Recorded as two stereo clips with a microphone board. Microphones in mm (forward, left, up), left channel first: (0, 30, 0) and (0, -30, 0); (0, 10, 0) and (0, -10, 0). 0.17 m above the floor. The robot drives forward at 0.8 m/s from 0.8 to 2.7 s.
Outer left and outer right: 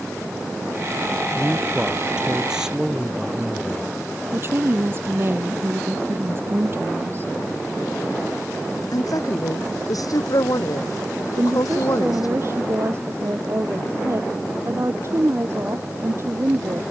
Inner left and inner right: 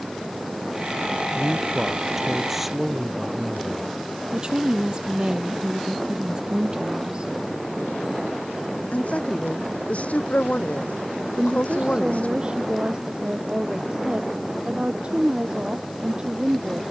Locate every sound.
1.4 s a man speaking: 10° right (ahead or behind)
4.3 s a woman speaking: 40° right (ahead or behind)
8.9 s a woman speaking: 80° left
11.4 s a woman speaking: 45° right (ahead or behind)